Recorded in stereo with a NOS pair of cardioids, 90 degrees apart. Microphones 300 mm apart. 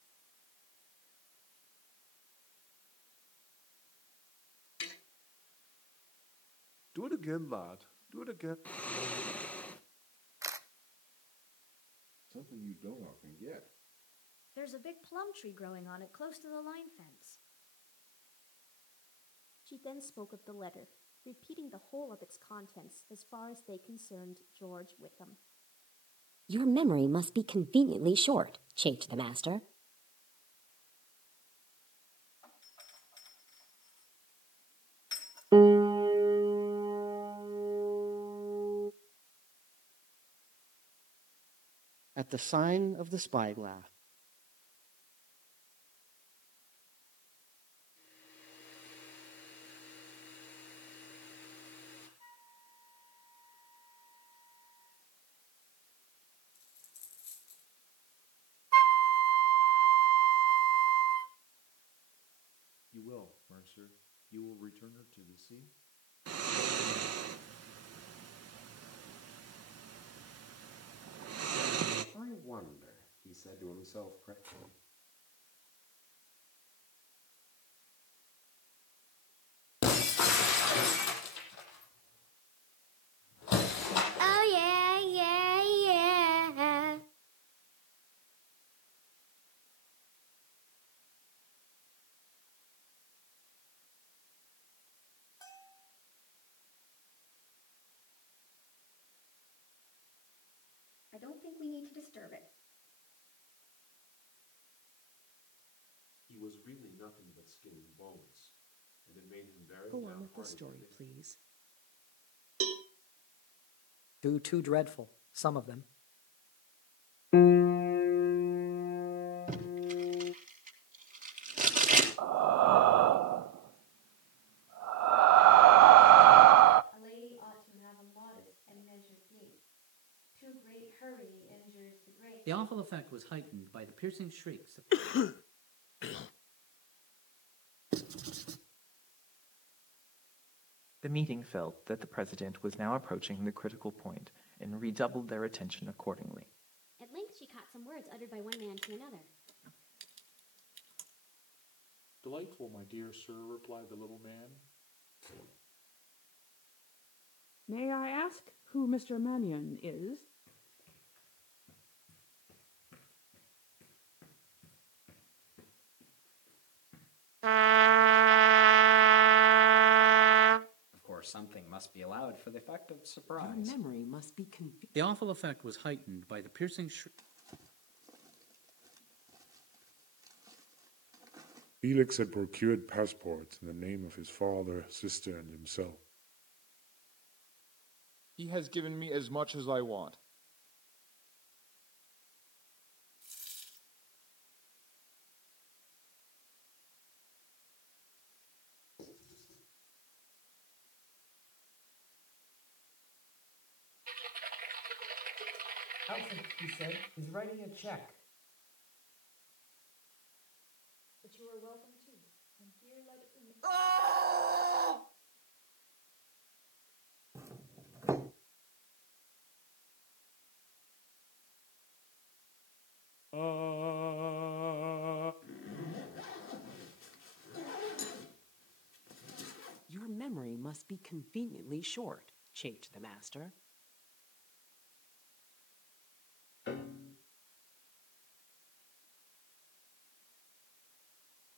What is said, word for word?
Do it again, lad. Do it again. Something you don't often get. There's a big plum tree growing on it close to the line fence. She then spoke of the letter, repeating the whole of its contents as far as they concerned George Wickham. Your memory must be conveniently short, chafed the master. At the sign of the spyglass. You will, Mercer. You will return her to the sea? I wonder, he said to himself fretfully. Oh, yeah, yeah, yeah. I don't think we need to disturb it. He was really nothing but skin and bones, and it made him very downhearted. Go on with the story, please. Too, too dreadful, some of them. A lady ought to have a modest and measured gait. Too great hurry injures the great. The awful effect was heightened by the piercing shrieks of... The meeting felt that the president was now approaching the critical point and redoubled their attention accordingly. At length she caught some words uttered by one man to another. Delightful, my dear sir, replied the little man. May I ask who Mister Mannion is? Something must be allowed for the effect of surprise. Your memory must be confused. The awful effect was heightened by the piercing shriek. Felix had procured passports in the name of his father, sister, and himself. He has given me as much as I want. Alfred, he said, is writing a check. But you are welcome too. And here let it remain. Oh! Uh... Your memory must be conveniently short, chafed the master.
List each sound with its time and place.
4.8 s tapping: 40° left, 7.5 m
7.0 s a man speaking: straight ahead, 1.4 m
8.7 s snoring: 5° left, 1.1 m
10.4 s a camera shutter: 10° right, 0.8 m
12.3 s a man speaking: 30° right, 2 m
14.6 s a woman speaking: 55° left, 1.3 m
19.7 s a woman speaking: 15° left, 1.0 m
26.5 s a woman speaking: 20° right, 0.6 m
32.4 s a doorbell: 15° left, 4.5 m
35.5 s a piano: 15° right, 0.6 m
42.2 s a man speaking: 25° right, 0.6 m
48.0 s a hair dryer: 40° left, 6 m
52.2 s a flute: 55° left, 10 m
56.5 s a dropped coin: 65° left, 6 m
58.7 s a flute: 65° right, 0.9 m
62.9 s a man speaking: 55° left, 1.4 m
66.3 s snoring: 55° right, 1.6 m
72.1 s a man speaking: 10° left, 3 m
74.4 s a gunshot: 5° right, 3 m
79.8 s breaking glass: 65° left, 6 m
84.2 s singing: 50° right, 0.8 m
95.4 s a bell: 10° left, 3.5 m
101.1 s a woman speaking: 40° left, 4.5 m
106.3 s a man speaking: 55° left, 5 m
109.9 s a woman speaking: 35° right, 0.9 m
112.6 s a cowbell: 45° right, 1.6 m
114.2 s a man speaking: 65° left, 0.8 m
117.3 s a piano: 35° left, 0.6 m
119.5 s tape being pulled: 25° right, 4 m
122.2 s breathing: 65° right, 0.6 m
126.9 s a woman speaking: 30° left, 8.5 m
132.5 s a man speaking: 60° right, 1.4 m
134.9 s a cough: 45° left, 0.7 m
137.9 s writing: 50° right, 0.9 m
141.0 s a man speaking: 5° right, 1.3 m
147.0 s a woman speaking: straight ahead, 2 m
148.5 s crushing: 40° right, 1.7 m
152.2 s a man speaking: 15° left, 3 m
155.2 s a gunshot: 15° left, 6 m
157.7 s a woman speaking: 20° left, 0.6 m
160.5 s running footsteps: 55° left, 7 m
167.4 s a trumpet: 45° right, 0.5 m
170.9 s a man speaking: 60° left, 2 m
173.4 s a woman speaking: 70° left, 1.6 m
174.9 s a man speaking: 40° right, 0.7 m
177.2 s a drawer: 10° right, 2.5 m
181.8 s a man speaking: 30° right, 0.8 m
188.4 s a man speaking: 15° right, 0.7 m
193.2 s a dropped coin: straight ahead, 4.5 m
199.0 s writing: 65° left, 6.5 m
204.1 s typing on a keyboard: 30° right, 1.4 m
206.1 s a man speaking: 5° left, 5.5 m
211.2 s a woman speaking: 15° left, 5 m
213.6 s a scream: 30° right, 1.3 m
217.3 s a doorbell: 10° right, 0.7 m
223.3 s singing: 25° left, 1.5 m
225.4 s a zipper: 45° left, 2.5 m
229.9 s a woman speaking: straight ahead, 0.9 m
236.7 s a piano: 35° left, 3.5 m